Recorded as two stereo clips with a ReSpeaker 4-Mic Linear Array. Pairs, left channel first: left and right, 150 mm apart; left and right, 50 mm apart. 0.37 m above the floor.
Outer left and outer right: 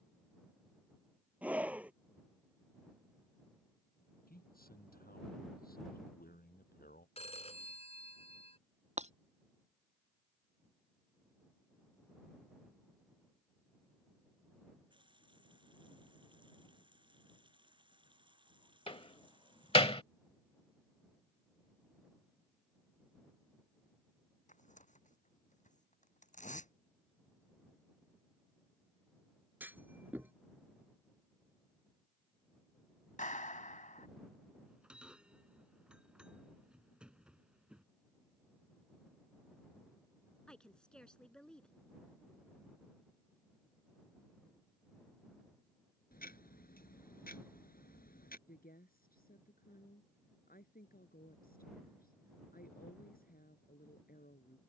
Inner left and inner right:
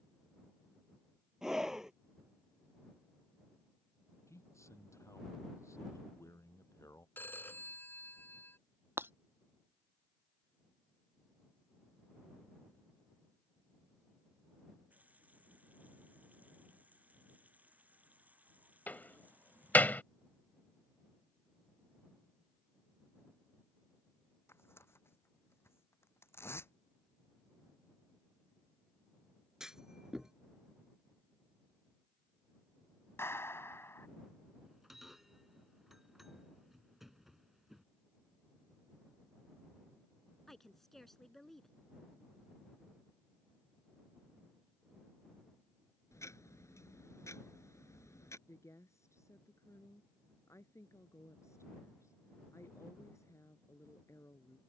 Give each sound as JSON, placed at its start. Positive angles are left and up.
{"t": 1.4, "sound": "a scream", "side_deg": -10}
{"t": 4.3, "sound": "a man speaking", "side_deg": 80}
{"t": 7.2, "sound": "a phone ringing", "side_deg": 45}
{"t": 9.0, "sound": "breaking glass", "side_deg": -50}
{"t": 14.9, "sound": "a running tap", "side_deg": -30}
{"t": 18.9, "sound": "a door slam", "side_deg": 40}
{"t": 24.5, "sound": "tearing paper", "side_deg": 55}
{"t": 29.6, "sound": "a clunk", "side_deg": -10}
{"t": 33.2, "sound": "a clap", "side_deg": 60}
{"t": 34.6, "sound": "a bell", "side_deg": -5}
{"t": 40.5, "sound": "a woman speaking", "side_deg": 5}
{"t": 46.1, "sound": "ticking", "side_deg": 80}
{"t": 48.5, "sound": "a woman speaking", "side_deg": 80}